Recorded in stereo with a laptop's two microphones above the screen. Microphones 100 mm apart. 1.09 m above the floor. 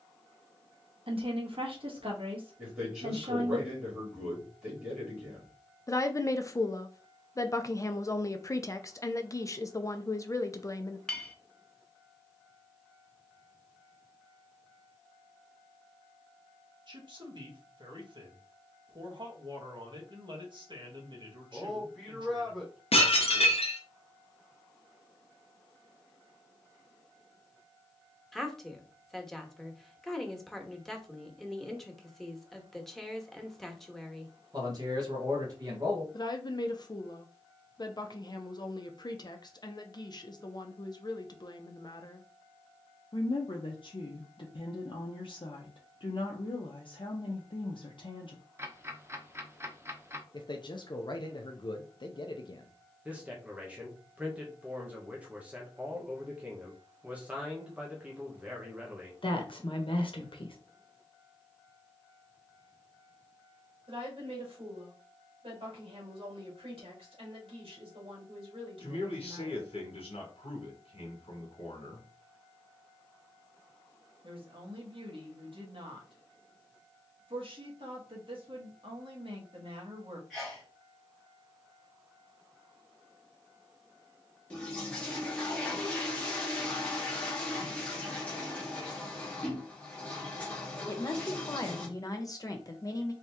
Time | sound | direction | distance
1.1 | a woman speaking | 65° right (ahead or behind) | 1.3 m
2.6 | a man speaking | 20° right (ahead or behind) | 2 m
5.9 | a woman speaking | 30° left (ahead or behind) | 0.6 m
11.1 | a clink | 5° left (ahead or behind) | 0.7 m
16.9 | a man speaking | 50° right (ahead or behind) | 1.4 m
21.5 | a man speaking | centre (ahead or behind) | 1.8 m
22.9 | dishes clattering | 85° left | 0.9 m
28.3 | a woman speaking | centre (ahead or behind) | 1.2 m
34.5 | a man speaking | 40° right (ahead or behind) | 1.3 m
36.1 | a woman speaking | 40° left (ahead or behind) | 0.7 m
43.1 | a woman speaking | 55° left (ahead or behind) | 0.8 m
48.6 | ticking | 25° right (ahead or behind) | 0.8 m
50.3 | a man speaking | 50° left (ahead or behind) | 0.6 m
53.0 | a man speaking | 15° right (ahead or behind) | 0.9 m
59.2 | a woman speaking | 55° left (ahead or behind) | 1.1 m
63.9 | a woman speaking | 65° right (ahead or behind) | 2.5 m
68.8 | a man speaking | 70° left (ahead or behind) | 1.6 m
74.2 | a woman speaking | 60° right (ahead or behind) | 1.4 m
80.3 | a sneeze | centre (ahead or behind) | 1.0 m
84.5 | a toilet flushing | 10° left (ahead or behind) | 1.1 m
90.9 | a woman speaking | 35° left (ahead or behind) | 1.1 m